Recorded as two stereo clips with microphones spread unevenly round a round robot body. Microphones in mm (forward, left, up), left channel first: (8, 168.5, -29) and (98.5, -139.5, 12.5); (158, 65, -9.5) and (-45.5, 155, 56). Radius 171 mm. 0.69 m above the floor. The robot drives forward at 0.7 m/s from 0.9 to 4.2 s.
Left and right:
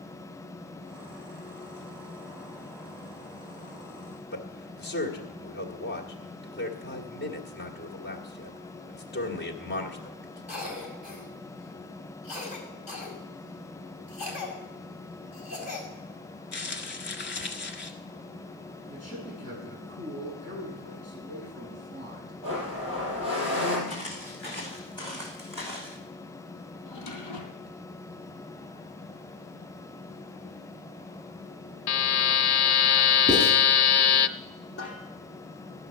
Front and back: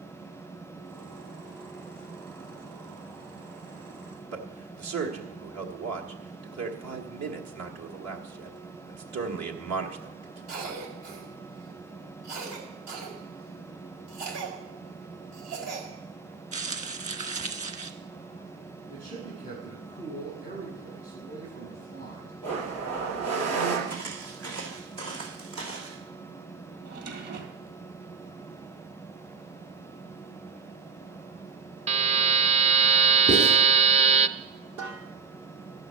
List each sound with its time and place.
4.3 s a man speaking: 170° left, 1.7 m
10.5 s a cough: 175° left, 5 m
16.5 s crumpling: 90° left, 1.3 m
18.9 s a man speaking: 145° right, 7 m
22.4 s a blender: straight behind, 7.5 m
23.9 s footsteps: straight behind, 3.5 m; by 26.0 s 165° right, 2.5 m
26.9 s a drawer: 115° left, 2.5 m
31.9 s a buzzer: 100° left, 0.6 m
33.3 s writing: 150° right, 5.5 m
34.8 s a snare drum: 160° left, 6 m